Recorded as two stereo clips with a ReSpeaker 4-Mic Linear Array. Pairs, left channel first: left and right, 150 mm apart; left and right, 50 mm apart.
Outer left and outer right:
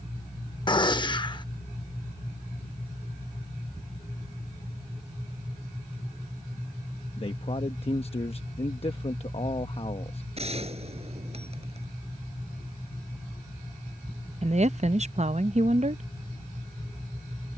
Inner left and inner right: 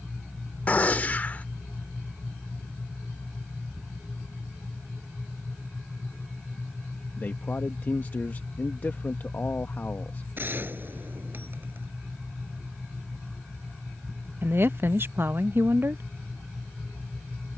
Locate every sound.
0.7 s a gunshot: 30° left (ahead or behind)
7.2 s a man speaking: 40° left (ahead or behind)
10.3 s a gunshot: 45° right (ahead or behind)
14.4 s a woman speaking: 50° right (ahead or behind)